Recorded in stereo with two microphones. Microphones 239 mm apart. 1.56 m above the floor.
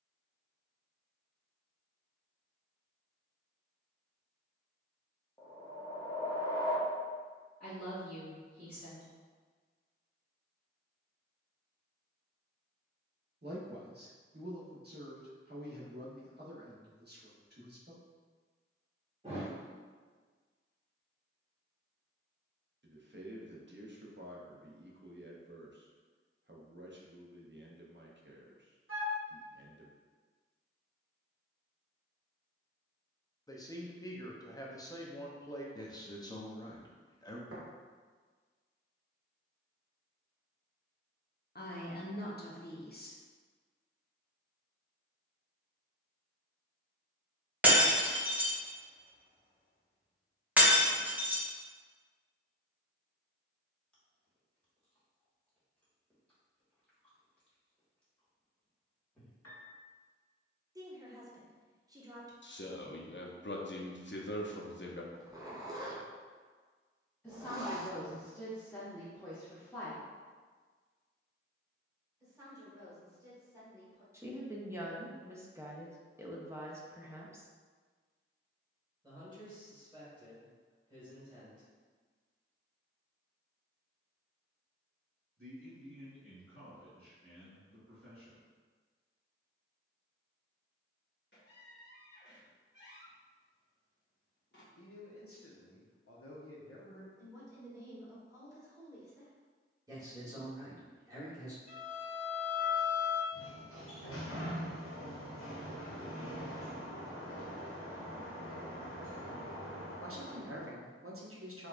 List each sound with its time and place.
5.4 s a whoosh: 20° left (ahead or behind), 0.8 m
7.6 s a woman speaking: 40° right (ahead or behind), 1.7 m
13.4 s a man speaking: 45° right (ahead or behind), 0.9 m
19.2 s a thud: 25° right (ahead or behind), 1.1 m
22.8 s a man speaking: 50° right (ahead or behind), 0.6 m
28.9 s a flute: 60° right (ahead or behind), 0.8 m
33.5 s a man speaking: 15° left (ahead or behind), 0.6 m
35.8 s a man speaking: 15° left (ahead or behind), 0.6 m
37.5 s tapping: 80° right, 0.9 m
41.5 s a woman speaking: 40° left (ahead or behind), 0.7 m
47.6 s breaking glass: 5° right (ahead or behind), 0.8 m
53.9 s chewing: 5° left (ahead or behind), 1.3 m
59.4 s a piano: 80° left, 0.9 m
60.8 s a woman speaking: 15° right (ahead or behind), 0.8 m
62.4 s a man speaking: 50° left (ahead or behind), 0.5 m
65.1 s a zipper: 15° right (ahead or behind), 0.7 m
67.2 s a woman speaking: 10° left (ahead or behind), 0.8 m
72.2 s a woman speaking: 15° right (ahead or behind), 1.6 m
74.1 s a woman speaking: 10° right (ahead or behind), 0.6 m
79.0 s a man speaking: 20° right (ahead or behind), 1.8 m
85.4 s a man speaking: 65° right (ahead or behind), 1.9 m
91.3 s a squeak: 50° left (ahead or behind), 1.1 m
94.8 s a man speaking: 70° left (ahead or behind), 0.9 m
97.2 s a woman speaking: 15° right (ahead or behind), 1.3 m
99.9 s a man speaking: 15° right (ahead or behind), 1.4 m
101.7 s a violin: 30° left (ahead or behind), 1.3 m
103.3 s a sliding door: 65° left (ahead or behind), 0.8 m
110.0 s a man speaking: 65° right (ahead or behind), 0.6 m